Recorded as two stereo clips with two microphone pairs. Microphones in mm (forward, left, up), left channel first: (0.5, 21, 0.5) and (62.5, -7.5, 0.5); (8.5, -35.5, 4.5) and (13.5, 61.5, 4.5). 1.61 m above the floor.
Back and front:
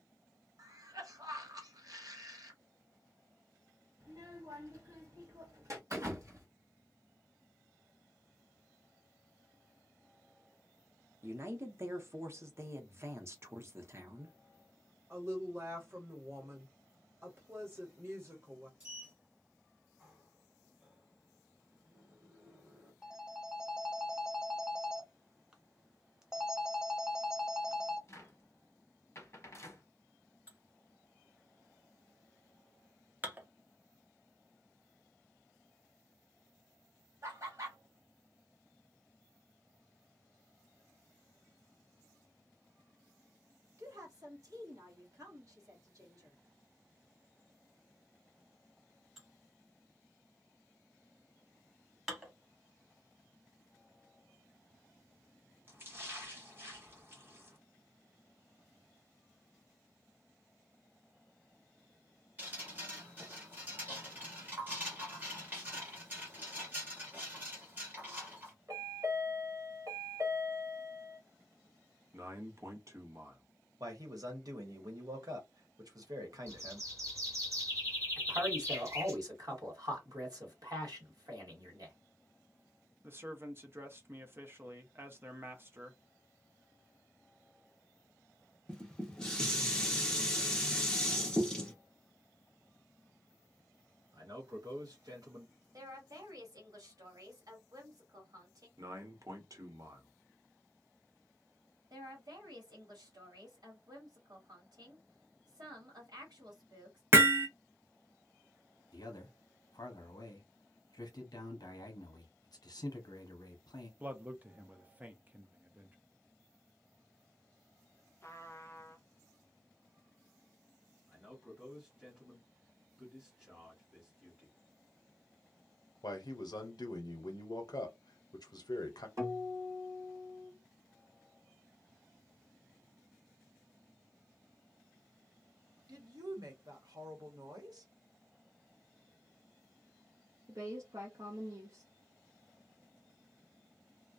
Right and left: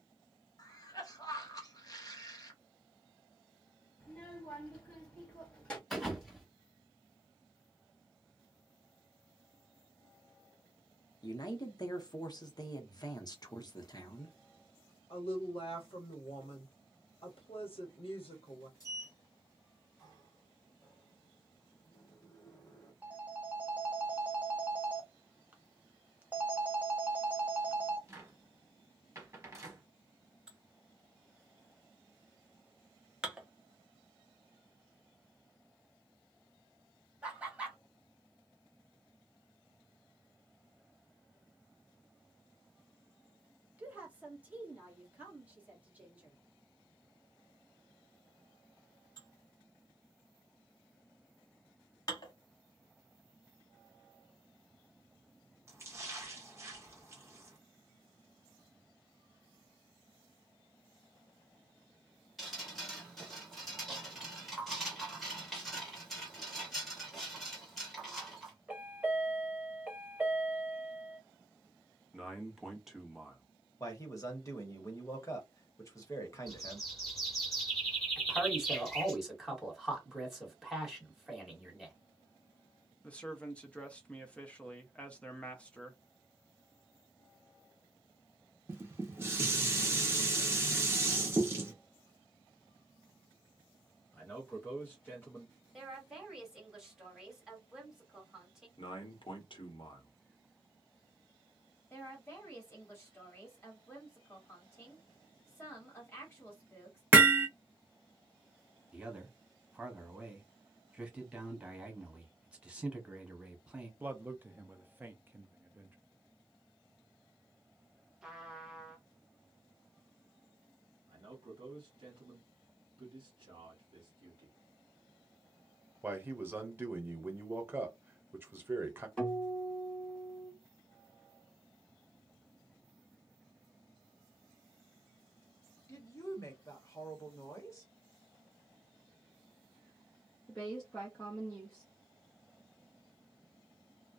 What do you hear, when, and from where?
0.6 s a cough: 45° right, 0.9 m
4.0 s a child speaking: 15° right, 1.3 m
5.9 s a thud: 5° right, 2.0 m
11.2 s a man speaking: 60° right, 0.7 m
15.1 s a woman speaking: 80° right, 0.9 m
18.8 s a sliding door: 95° right, 1.5 m
23.0 s a phone ringing: 35° left, 0.6 m
28.1 s a cupboard door: 130° left, 1.0 m
30.5 s dishes clattering: 15° left, 0.6 m
37.2 s laughter: 10° left, 1.4 m
43.8 s a woman speaking: 10° left, 1.3 m
49.2 s dishes clattering: 105° right, 1.1 m
55.7 s a splash: 30° left, 1.1 m
62.4 s dripping: 5° right, 1.4 m
68.7 s a chime: 10° left, 1.3 m
72.1 s a man speaking: straight ahead, 0.8 m
73.8 s a man speaking: 40° right, 1.0 m
76.5 s a bird: 5° right, 1.5 m
78.2 s a man speaking: straight ahead, 1.5 m
83.0 s a man speaking: 25° right, 0.6 m
88.7 s dishes clattering: 85° left, 0.7 m
94.1 s a man speaking: 25° right, 1.1 m
95.7 s a woman speaking: 5° left, 1.4 m
98.8 s a man speaking: 60° right, 0.8 m
101.9 s a woman speaking: 20° right, 1.2 m
107.1 s hammering: 20° left, 0.7 m
108.9 s a man speaking: 165° left, 0.9 m
114.0 s a man speaking: 25° left, 0.5 m
118.2 s a trumpet: 165° left, 0.6 m
121.1 s a man speaking: 65° left, 1.1 m
126.0 s a man speaking: 155° left, 0.7 m
129.2 s a guitar: 15° right, 1.7 m
135.9 s a woman speaking: 35° right, 0.9 m
140.5 s a woman speaking: 10° right, 0.7 m